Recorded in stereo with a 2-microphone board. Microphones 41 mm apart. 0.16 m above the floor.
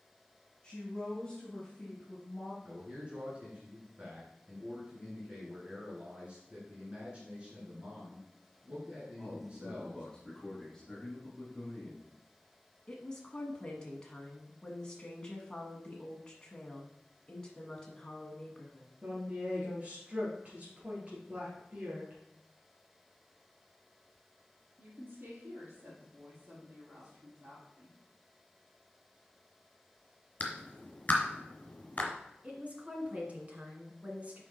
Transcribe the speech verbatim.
She rose to her feet with mockery. So here draw attention to the fact, in order to indicate where error lies, that the imagination of the mind looked at him oh, himself. Box recording starting with the domain. It was corn planting time when the stranger followed the old trail into the Mutton Hollow neighborhood. Don Diego stroked his pointed black beard. You can stay here, said the boy, suddenly aroused from falcon. It was corn planting time when the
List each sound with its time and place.
0.6 s a woman speaking: 20° left (ahead or behind), 3.5 m; by 2.5 s 30° left (ahead or behind), 2 m
2.6 s a man speaking: 30° right (ahead or behind), 2.5 m
9.2 s a man speaking: 15° left (ahead or behind), 4 m
12.9 s a woman speaking: 20° left (ahead or behind), 1.0 m
19.0 s a woman speaking: 35° right (ahead or behind), 3 m
24.8 s a woman speaking: 65° right (ahead or behind), 3.5 m
30.4 s a clap: 35° left (ahead or behind), 1.6 m
32.4 s a woman speaking: 35° right (ahead or behind), 1.6 m